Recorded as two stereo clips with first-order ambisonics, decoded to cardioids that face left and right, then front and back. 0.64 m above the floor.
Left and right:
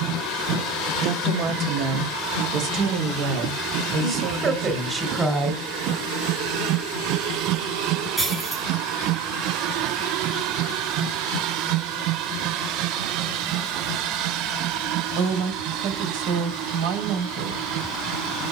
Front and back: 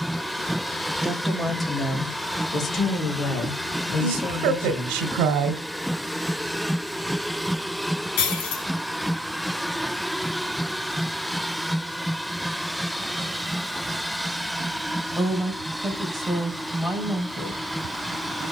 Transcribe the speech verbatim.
Doctor Martineau was turning away. It's so perfect, she cried. Oh, my pathetic soul, my uncle.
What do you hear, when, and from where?
1.0 s a woman speaking: 105° right, 1.2 m; by 5.0 s 45° right, 3.5 m
4.0 s a woman speaking: 165° right, 1.7 m
8.2 s breaking glass: 5° right, 3 m
15.2 s a woman speaking: 85° right, 3 m